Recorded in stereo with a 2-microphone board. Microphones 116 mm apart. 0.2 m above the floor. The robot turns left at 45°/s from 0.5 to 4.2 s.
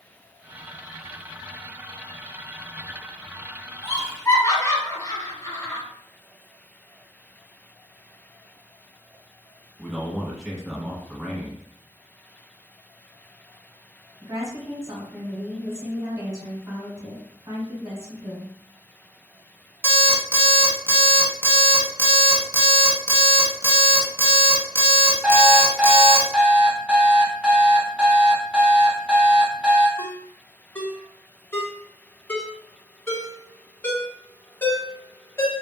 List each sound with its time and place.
3.8 s laughter: 35° left (ahead or behind), 1.4 m; by 5.8 s 30° left (ahead or behind), 1.4 m
9.8 s a man speaking: centre (ahead or behind), 1.2 m
14.2 s a woman speaking: 30° right (ahead or behind), 1.6 m
19.8 s an alarm clock: 20° left (ahead or behind), 0.7 m
25.2 s an alarm clock: 10° right (ahead or behind), 0.6 m
30.0 s a ringtone: 20° left (ahead or behind), 0.7 m